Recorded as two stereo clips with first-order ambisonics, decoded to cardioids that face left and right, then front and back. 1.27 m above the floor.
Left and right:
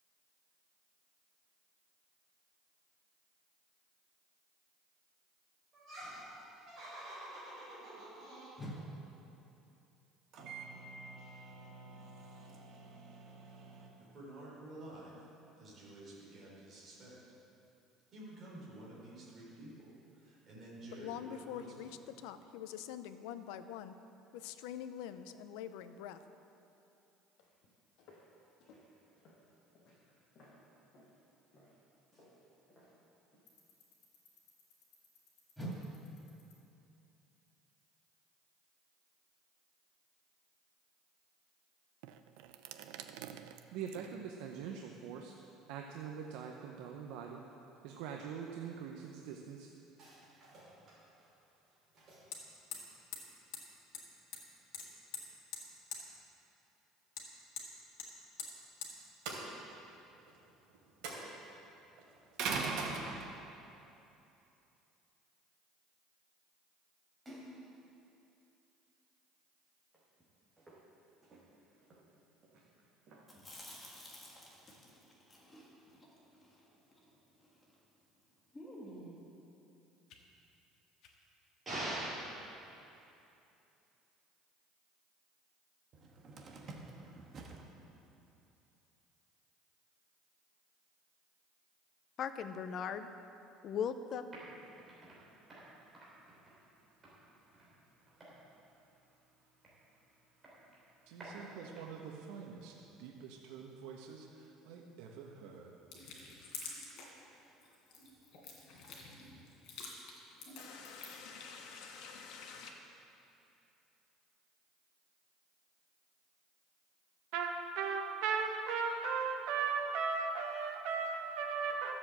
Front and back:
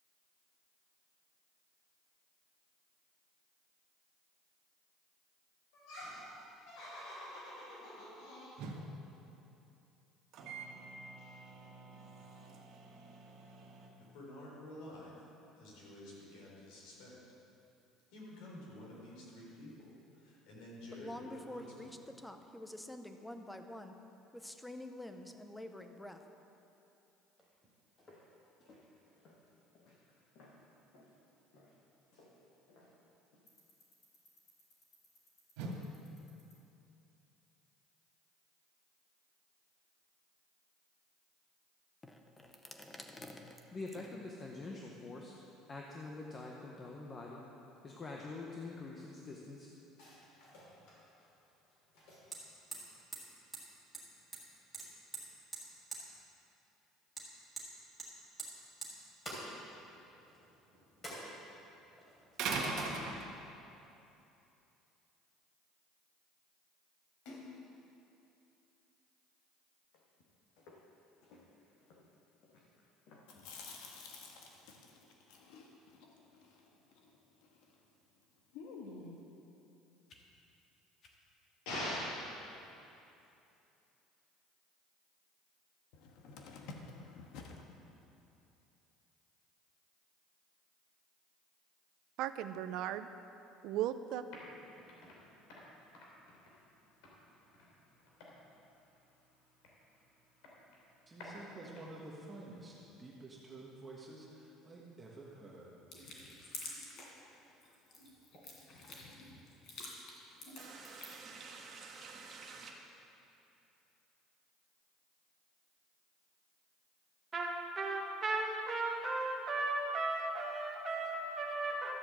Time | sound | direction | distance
5.7 | laughter | 15° right | 5.5 m
8.6 | a whoosh | 175° left | 2 m
10.3 | a microwave | 135° right | 1.9 m
14.0 | a man speaking | 25° right | 4 m
20.9 | a woman speaking | 85° left | 0.6 m
27.4 | footsteps | 80° left | 3 m
33.5 | ticking | 65° left | 3 m
35.6 | a whoosh | 175° right | 2 m
42.0 | dripping | 80° right | 0.6 m
43.7 | a man speaking | 70° right | 0.9 m
50.0 | a rattle | 30° right | 5.5 m
52.3 | hammering | 95° left | 2 m
59.2 | hammering | 75° right | 3 m
62.4 | a door slam | 135° right | 1.5 m
67.2 | a splash | 5° right | 3 m
69.9 | footsteps | 5° right | 3 m
73.3 | chewing | 15° left | 1.7 m
80.1 | a whoosh | 55° left | 1.2 m
81.7 | an explosion | 10° right | 5 m
85.9 | a cupboard door | 25° right | 1.1 m
92.2 | a woman speaking | 145° left | 0.5 m
94.3 | typing on a keyboard | 15° right | 3 m
101.1 | a man speaking | 105° right | 1.3 m
105.9 | crushing | 50° left | 2.5 m
110.6 | a running tap | 115° left | 1.2 m
117.3 | a trumpet | 110° right | 1.2 m